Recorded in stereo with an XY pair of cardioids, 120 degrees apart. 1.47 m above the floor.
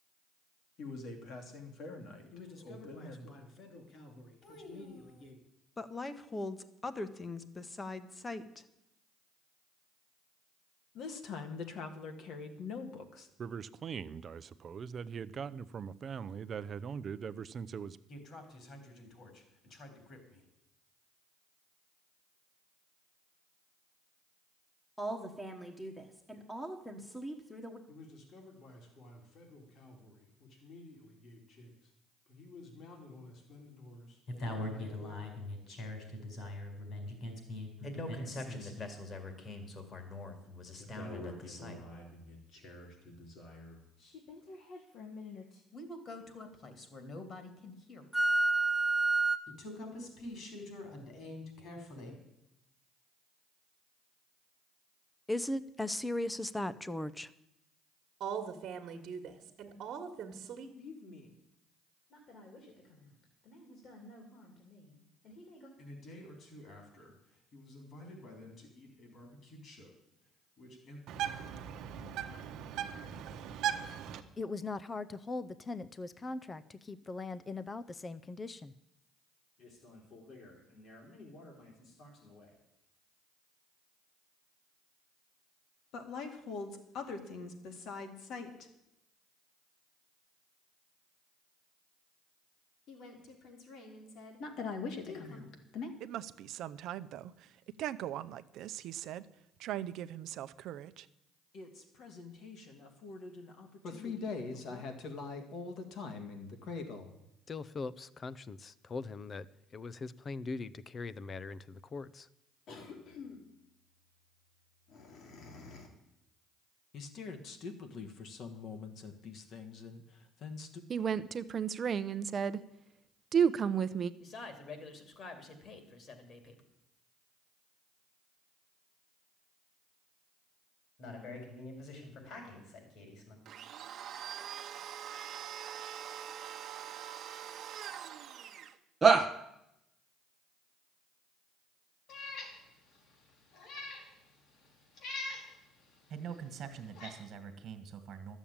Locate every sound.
0.8 s a man speaking: 60° left, 2.5 m
2.3 s a man speaking: 45° left, 3.5 m
4.4 s a child speaking: 50° left, 3.5 m
5.8 s a woman speaking: 20° left, 1.0 m
10.9 s a woman speaking: 65° left, 1.7 m
13.4 s a man speaking: 40° right, 0.5 m
18.1 s a man speaking: 55° left, 3.5 m
25.0 s a woman speaking: 5° left, 1.3 m
27.9 s a man speaking: 55° left, 3 m
34.3 s a man speaking: 55° left, 4.5 m
37.8 s a man speaking: 35° left, 2 m
40.8 s a man speaking: 55° left, 5 m
44.0 s a woman speaking: 65° left, 1.8 m
45.7 s a woman speaking: 40° left, 2.5 m
48.1 s a flute: 5° left, 0.8 m
49.5 s a woman speaking: 55° left, 4.5 m
55.3 s a woman speaking: 10° left, 0.6 m
58.2 s a woman speaking: 55° right, 1.5 m
60.8 s a woman speaking: 60° left, 3 m
62.1 s a woman speaking: 50° left, 3 m
65.8 s a man speaking: 55° left, 4 m
71.1 s a bird: 70° right, 0.9 m
74.4 s a woman speaking: 25° left, 0.5 m
79.6 s a man speaking: 60° left, 3.5 m
85.9 s a woman speaking: 70° left, 2 m
92.9 s a woman speaking: 65° left, 3.5 m
94.4 s a woman speaking: 65° left, 2.5 m
96.0 s a woman speaking: 70° right, 0.6 m
101.5 s a woman speaking: 70° left, 2 m
103.8 s a man speaking: 65° left, 2 m
107.5 s a man speaking: 35° left, 0.5 m
112.7 s a cough: 60° left, 3 m
116.9 s a man speaking: 55° left, 1.5 m
120.9 s a woman speaking: 35° right, 0.7 m
124.2 s a man speaking: 45° left, 2.5 m
131.0 s a man speaking: 65° left, 5.5 m
133.4 s a blender: 55° right, 1.0 m
139.0 s a shout: 20° right, 0.7 m
142.1 s a cat meowing: 70° left, 3.5 m
146.1 s a man speaking: 55° right, 1.8 m